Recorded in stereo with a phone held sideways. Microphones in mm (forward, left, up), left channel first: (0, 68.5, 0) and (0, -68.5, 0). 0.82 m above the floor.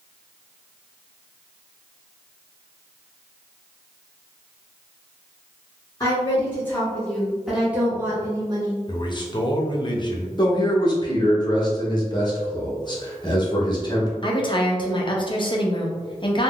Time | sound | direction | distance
6.0 | a woman speaking | 25° left (ahead or behind) | 1.8 m
8.9 | a man speaking | 35° left (ahead or behind) | 0.6 m
10.4 | a man speaking | 30° left (ahead or behind) | 0.8 m
14.2 | a woman speaking | 35° left (ahead or behind) | 0.6 m